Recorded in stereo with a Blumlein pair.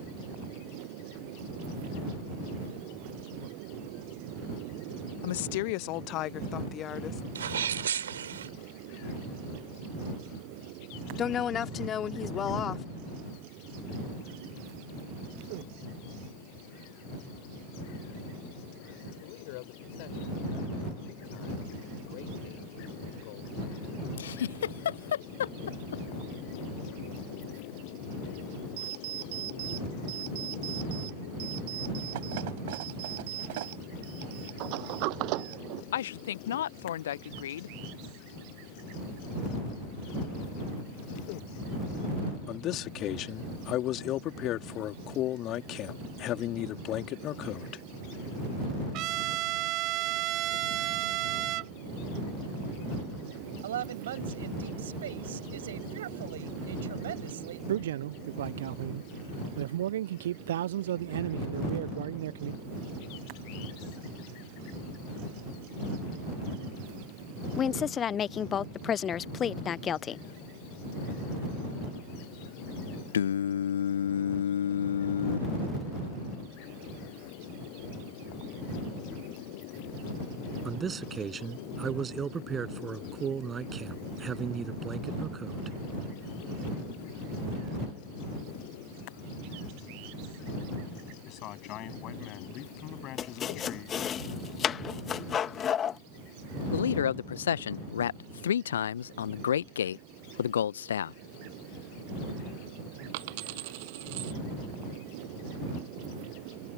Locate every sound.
5.2 s a woman speaking: 60° left; by 7.2 s 25° left
7.3 s a sneeze: 65° right
11.2 s a woman speaking: 25° left
19.2 s a man speaking: 45° left
24.2 s a giggle: 65° left
28.8 s an alarm clock: 50° right
34.6 s a sliding door: 40° right
35.9 s a woman speaking: 60° left
42.5 s a man speaking: 35° left
48.9 s a trumpet: 40° right
53.6 s a woman speaking: 60° right
57.7 s a man speaking: 60° right
67.6 s a woman speaking: 25° left
73.1 s singing: 65° left
80.7 s a man speaking: 20° right
91.2 s a man speaking: 35° left
93.2 s chopping: 25° left
96.7 s a man speaking: 65° left
103.1 s a dropped coin: 50° right